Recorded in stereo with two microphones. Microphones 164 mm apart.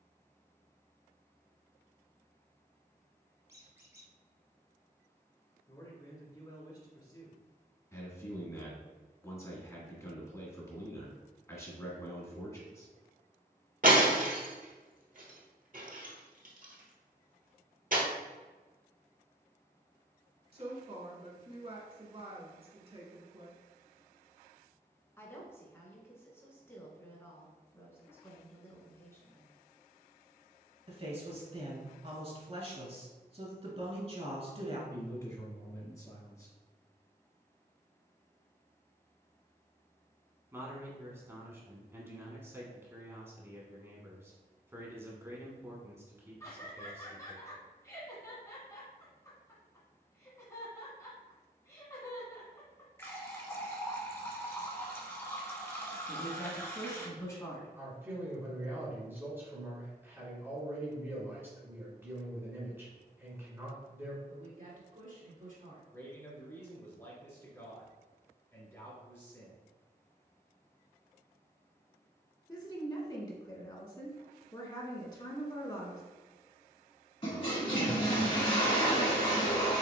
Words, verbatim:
Nor did Brandon Newell wish to pursue. I had a feeling that once I had begun to play for Polina, I should wreck my own fortunes. So far, but few acts of violence have taken place. I don't see how you can sit so still through it all, Rose exclaimed a little impatiently. The face was thin, almost fleshless, so that the bony jaw stood out. He looked at her a moment in silence. Moderate your astonishment, and do not excite the curiosity of your neighbors, for it is of great importance to keep this affair secret. It was like a push and push hard. Our feeling of unreality results from our having already realized that we are dealing with an image and cannot there. But we've got to push and push hard. Craving of the reason was likeness to God, and doubt was sin. Visiting nothing, declared Allison. We're having the time of our lives.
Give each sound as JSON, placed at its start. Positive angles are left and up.
{"t": 3.5, "sound": "a squeak", "side_deg": -20, "distance_m": 0.7}
{"t": 5.7, "sound": "a man speaking", "side_deg": 25, "distance_m": 1.2}
{"t": 7.9, "sound": "a man speaking", "side_deg": 20, "distance_m": 1.3}
{"t": 13.8, "sound": "breaking glass", "side_deg": -60, "distance_m": 1.2}
{"t": 20.5, "sound": "a woman speaking", "side_deg": -40, "distance_m": 1.3}
{"t": 25.2, "sound": "a woman speaking", "side_deg": 15, "distance_m": 1.2}
{"t": 30.9, "sound": "a man speaking", "side_deg": -40, "distance_m": 1.6}
{"t": 34.9, "sound": "a man speaking", "side_deg": 20, "distance_m": 1.5}
{"t": 40.5, "sound": "a man speaking", "side_deg": -15, "distance_m": 1.2}
{"t": 46.4, "sound": "laughter", "side_deg": 20, "distance_m": 1.6}
{"t": 53.0, "sound": "a running tap", "side_deg": 15, "distance_m": 0.9}
{"t": 56.1, "sound": "a woman speaking", "side_deg": 20, "distance_m": 1.1}
{"t": 57.8, "sound": "a man speaking", "side_deg": -15, "distance_m": 1.7}
{"t": 64.3, "sound": "a woman speaking", "side_deg": -55, "distance_m": 1.8}
{"t": 65.9, "sound": "a man speaking", "side_deg": 15, "distance_m": 1.4}
{"t": 72.5, "sound": "a woman speaking", "side_deg": 25, "distance_m": 1.1}
{"t": 77.2, "sound": "a toilet flushing", "side_deg": 35, "distance_m": 1.5}